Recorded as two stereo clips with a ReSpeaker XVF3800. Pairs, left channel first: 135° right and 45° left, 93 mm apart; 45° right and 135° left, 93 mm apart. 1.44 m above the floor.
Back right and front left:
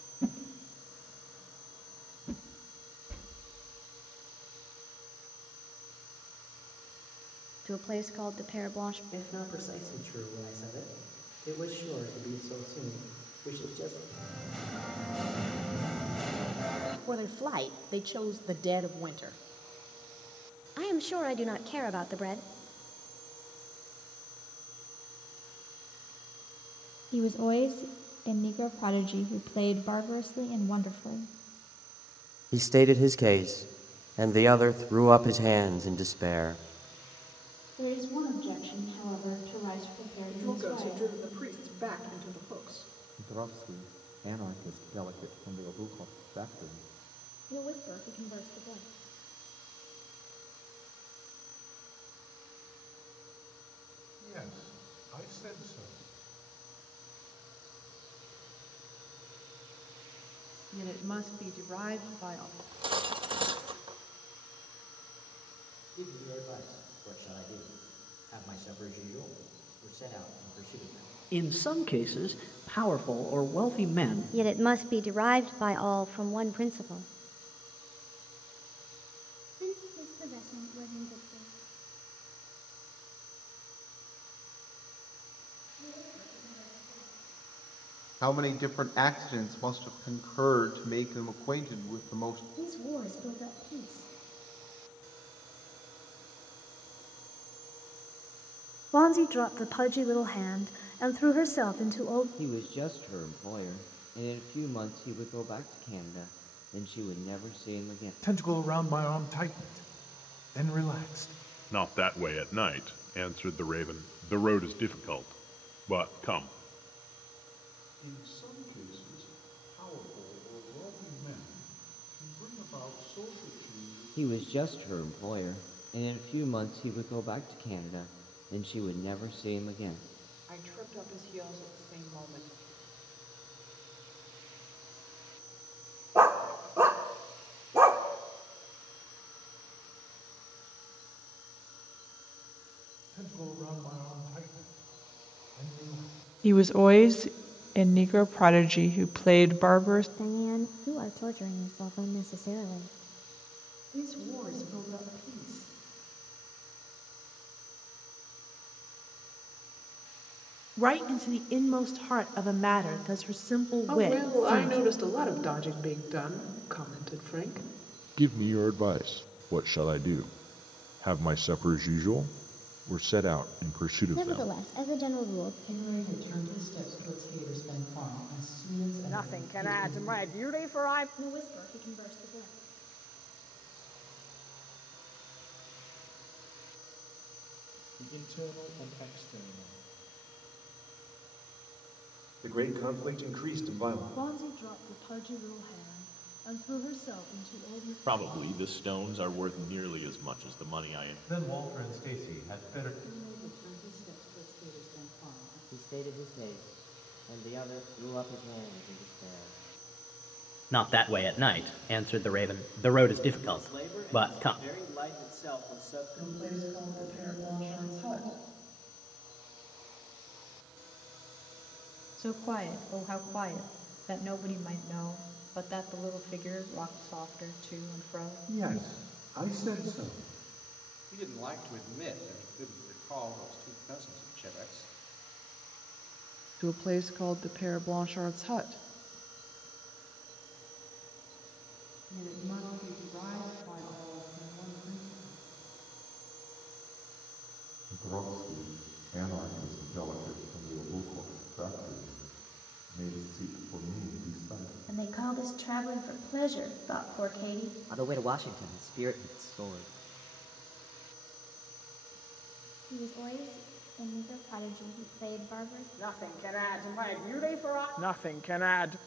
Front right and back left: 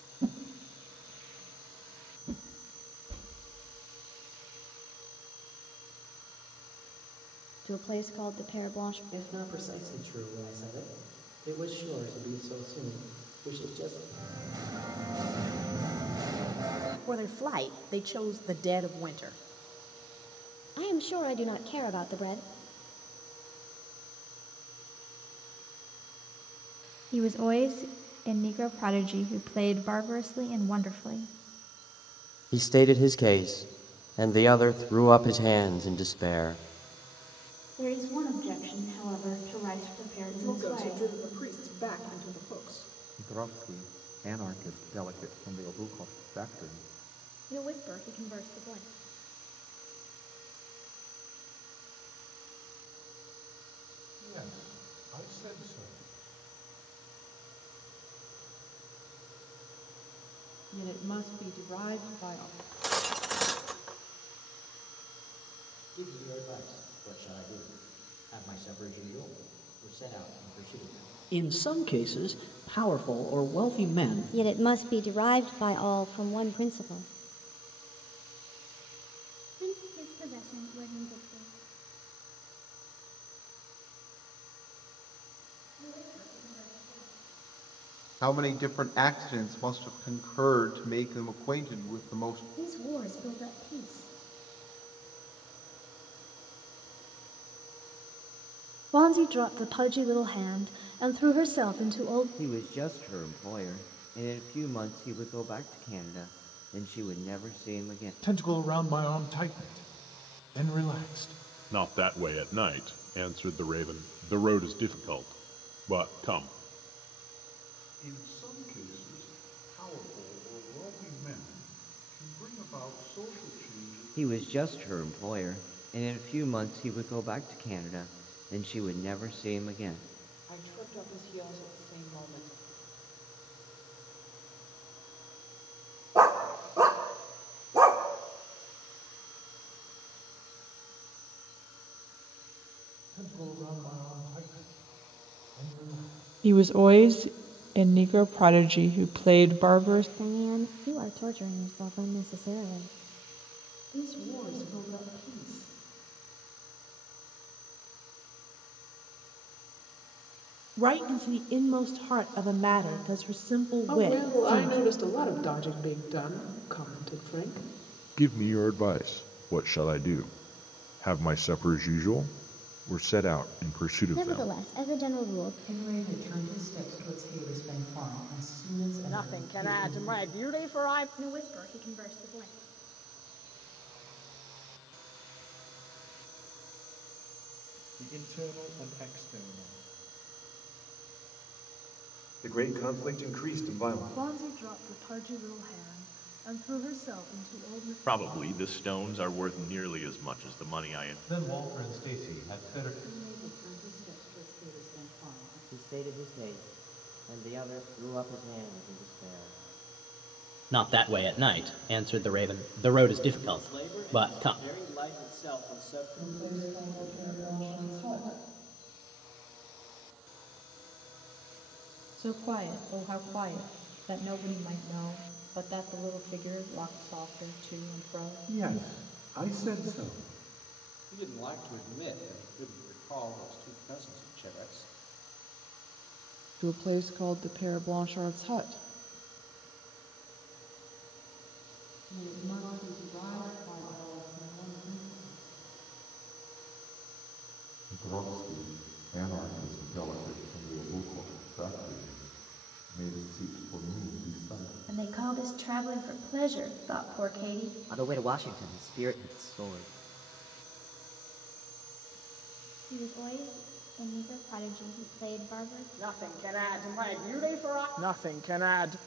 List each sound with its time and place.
0.2 s a whoosh: 125° left, 0.8 m
3.1 s a whoosh: 120° left, 1.7 m
7.7 s a woman speaking: 35° right, 1.1 m
9.1 s a man speaking: 165° left, 5.5 m
14.1 s singing: 135° left, 1.7 m
17.1 s a woman speaking: 90° left, 1.2 m
20.8 s a woman speaking: 45° right, 1.0 m
27.1 s a woman speaking: 145° right, 0.7 m
32.5 s a man speaking: 5° right, 0.7 m
37.8 s a woman speaking: 110° right, 4 m
40.3 s a woman speaking: 30° right, 3 m
43.2 s a man speaking: 65° left, 1.6 m
47.5 s a woman speaking: 130° right, 1.2 m
54.2 s a man speaking: 145° left, 5 m
60.7 s a woman speaking: 40° right, 2.5 m
62.6 s cutlery clinking: 45° left, 1.2 m
66.0 s a man speaking: 80° right, 4.5 m
71.3 s a man speaking: 65° right, 1.5 m
74.3 s a woman speaking: 30° right, 0.7 m
79.6 s a woman speaking: 95° left, 1.7 m
85.8 s a woman speaking: 105° right, 9.5 m
88.2 s a man speaking: 90° right, 1.3 m
92.6 s a woman speaking: 95° right, 3 m
98.9 s a woman speaking: 165° left, 1.0 m
102.4 s a man speaking: 105° right, 0.8 m
108.2 s a man speaking: 75° right, 1.4 m
111.7 s a man speaking: 155° left, 0.6 m
118.0 s a man speaking: 110° right, 5 m
124.2 s a man speaking: 125° right, 0.8 m
130.5 s a woman speaking: 35° right, 4.5 m
136.2 s a dog barking: 100° left, 1.4 m
143.1 s a man speaking: 130° left, 5 m
146.4 s a woman speaking: 140° left, 0.5 m
150.2 s a woman speaking: 170° left, 0.6 m
153.9 s a woman speaking: 55° right, 7 m
160.8 s a woman speaking: 130° left, 1.4 m
163.9 s a woman speaking: 35° right, 3.5 m
168.2 s a man speaking: 5° left, 0.5 m
174.2 s a woman speaking: 90° right, 1.0 m
175.6 s a woman speaking: 170° right, 8.5 m
179.1 s a woman speaking: 80° right, 0.6 m
181.2 s a woman speaking: 150° right, 2.5 m
188.0 s a man speaking: 165° right, 2.5 m
192.4 s a man speaking: 10° left, 3 m
194.2 s a woman speaking: 165° right, 2 m
198.1 s a man speaking: 30° left, 1.5 m
201.3 s a man speaking: 75° right, 6.5 m
203.0 s a woman speaking: 175° left, 3.5 m
205.7 s a man speaking: straight behind, 1.6 m
210.7 s a man speaking: 160° left, 1.1 m
213.5 s a man speaking: 75° right, 3.5 m
216.1 s a woman speaking: 130° left, 8.5 m
222.2 s a woman speaking: 140° left, 2.5 m
228.5 s a man speaking: 100° left, 3 m
231.1 s a man speaking: 50° right, 4.5 m
236.6 s a woman speaking: 125° left, 1.0 m
242.1 s a woman speaking: 70° right, 8.5 m
247.9 s a man speaking: 80° right, 9 m
254.9 s a woman speaking: straight behind, 3 m
257.9 s a man speaking: 90° left, 0.8 m
262.9 s a woman speaking: 80° right, 2.5 m
266.0 s a woman speaking: 170° left, 3 m
268.0 s a woman speaking: 155° left, 0.5 m